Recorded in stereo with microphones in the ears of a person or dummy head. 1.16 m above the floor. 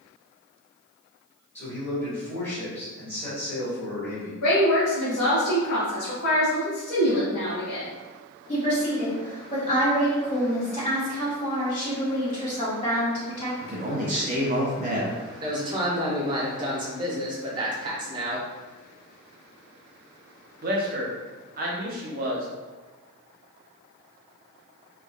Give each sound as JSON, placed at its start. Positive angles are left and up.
{"t": 1.6, "sound": "a man speaking", "side_deg": 15, "distance_m": 1.7}
{"t": 4.4, "sound": "a woman speaking", "side_deg": 50, "distance_m": 1.1}
{"t": 8.5, "sound": "a woman speaking", "side_deg": 50, "distance_m": 1.9}
{"t": 13.6, "sound": "a man speaking", "side_deg": -45, "distance_m": 0.9}
{"t": 15.4, "sound": "a man speaking", "side_deg": -30, "distance_m": 0.6}
{"t": 20.6, "sound": "a man speaking", "side_deg": -45, "distance_m": 0.7}